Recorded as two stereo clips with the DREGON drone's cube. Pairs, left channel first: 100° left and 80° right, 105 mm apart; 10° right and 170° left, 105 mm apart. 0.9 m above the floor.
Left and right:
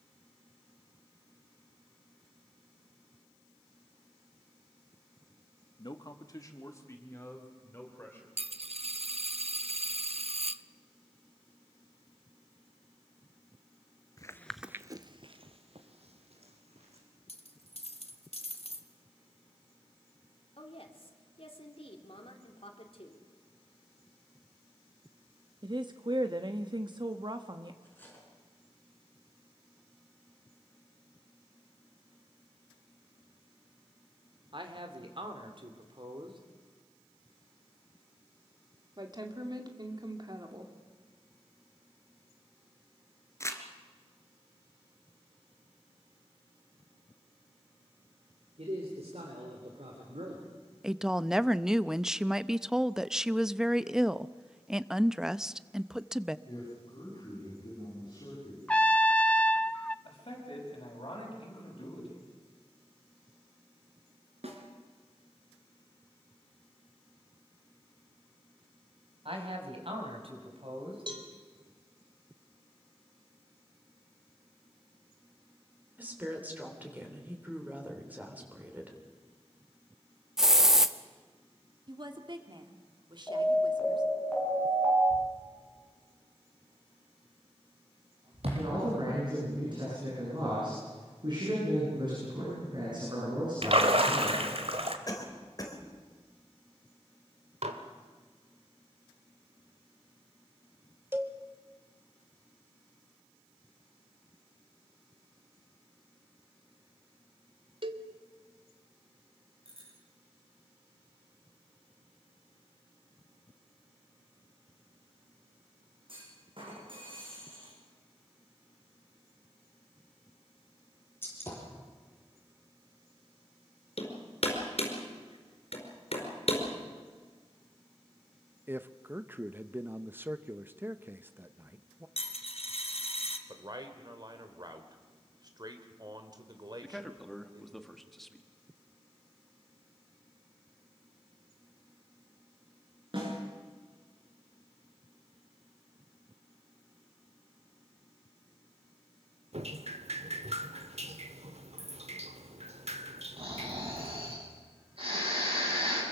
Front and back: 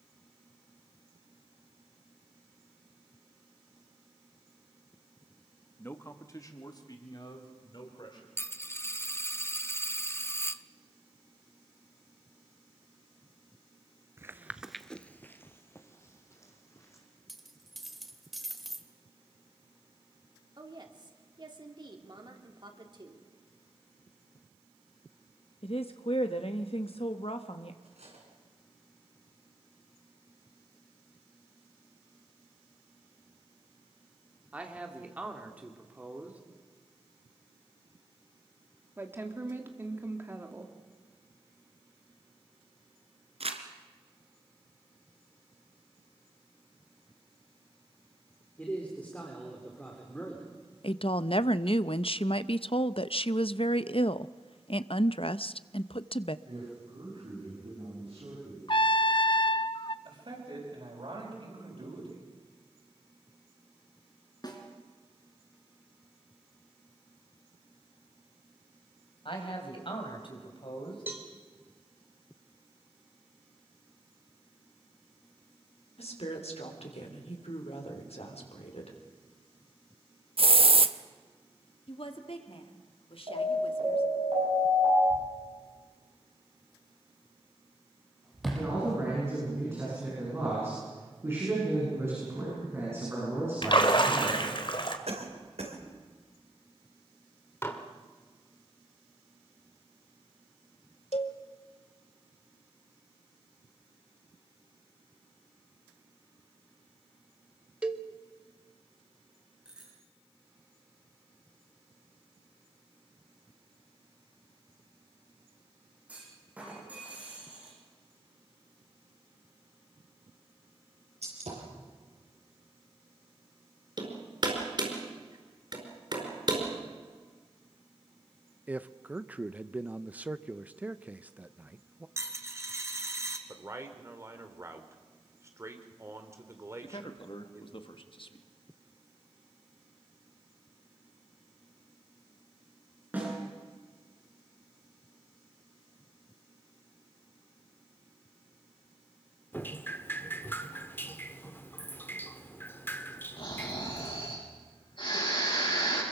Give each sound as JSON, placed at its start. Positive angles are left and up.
{"t": 5.8, "sound": "a man speaking", "azimuth_deg": 60, "distance_m": 1.1}
{"t": 8.4, "sound": "a dropped coin", "azimuth_deg": -75, "distance_m": 0.6}
{"t": 14.2, "sound": "footsteps", "azimuth_deg": 125, "distance_m": 1.0}
{"t": 17.3, "sound": "a dropped coin", "azimuth_deg": 80, "distance_m": 1.8}
{"t": 20.6, "sound": "a woman speaking", "azimuth_deg": 125, "distance_m": 3.0}
{"t": 25.6, "sound": "a woman speaking", "azimuth_deg": -35, "distance_m": 1.0}
{"t": 27.8, "sound": "cutlery clinking", "azimuth_deg": 175, "distance_m": 5.5}
{"t": 34.5, "sound": "a man speaking", "azimuth_deg": -115, "distance_m": 3.0}
{"t": 39.0, "sound": "a woman speaking", "azimuth_deg": -125, "distance_m": 2.5}
{"t": 43.4, "sound": "crumpling", "azimuth_deg": 165, "distance_m": 2.0}
{"t": 48.6, "sound": "a man speaking", "azimuth_deg": -85, "distance_m": 3.5}
{"t": 50.8, "sound": "a woman speaking", "azimuth_deg": 5, "distance_m": 0.5}
{"t": 56.5, "sound": "a man speaking", "azimuth_deg": 145, "distance_m": 8.5}
{"t": 58.7, "sound": "a trumpet", "azimuth_deg": 25, "distance_m": 0.6}
{"t": 60.0, "sound": "a man speaking", "azimuth_deg": 140, "distance_m": 6.5}
{"t": 64.4, "sound": "a snare drum", "azimuth_deg": -60, "distance_m": 3.5}
{"t": 69.2, "sound": "a man speaking", "azimuth_deg": -45, "distance_m": 5.0}
{"t": 71.1, "sound": "a cowbell", "azimuth_deg": -120, "distance_m": 3.0}
{"t": 76.0, "sound": "a woman speaking", "azimuth_deg": -5, "distance_m": 3.5}
{"t": 80.4, "sound": "a hiss", "azimuth_deg": -165, "distance_m": 1.1}
{"t": 81.9, "sound": "a woman speaking", "azimuth_deg": -35, "distance_m": 2.5}
{"t": 83.3, "sound": "an alarm", "azimuth_deg": -175, "distance_m": 9.5}
{"t": 85.1, "sound": "a thud", "azimuth_deg": -100, "distance_m": 7.5}
{"t": 88.5, "sound": "a man speaking", "azimuth_deg": -125, "distance_m": 9.0}
{"t": 93.6, "sound": "a splash", "azimuth_deg": -50, "distance_m": 2.0}
{"t": 95.1, "sound": "a cough", "azimuth_deg": 155, "distance_m": 4.5}
{"t": 97.6, "sound": "dishes clattering", "azimuth_deg": -80, "distance_m": 2.0}
{"t": 101.1, "sound": "a cowbell", "azimuth_deg": -5, "distance_m": 1.7}
{"t": 107.8, "sound": "a cowbell", "azimuth_deg": -110, "distance_m": 1.3}
{"t": 109.7, "sound": "a bicycle bell", "azimuth_deg": -105, "distance_m": 9.0}
{"t": 116.1, "sound": "a clunk", "azimuth_deg": -115, "distance_m": 8.0}
{"t": 121.2, "sound": "a gunshot", "azimuth_deg": 170, "distance_m": 6.5}
{"t": 124.0, "sound": "hammering", "azimuth_deg": 125, "distance_m": 5.0}
{"t": 128.7, "sound": "a man speaking", "azimuth_deg": -125, "distance_m": 0.8}
{"t": 132.2, "sound": "a dropped coin", "azimuth_deg": 110, "distance_m": 1.8}
{"t": 133.5, "sound": "a man speaking", "azimuth_deg": -125, "distance_m": 2.5}
{"t": 136.8, "sound": "a man speaking", "azimuth_deg": 15, "distance_m": 1.8}
{"t": 143.1, "sound": "a snare drum", "azimuth_deg": -115, "distance_m": 9.0}
{"t": 149.5, "sound": "dripping", "azimuth_deg": -80, "distance_m": 1.2}
{"t": 153.4, "sound": "snoring", "azimuth_deg": -50, "distance_m": 7.5}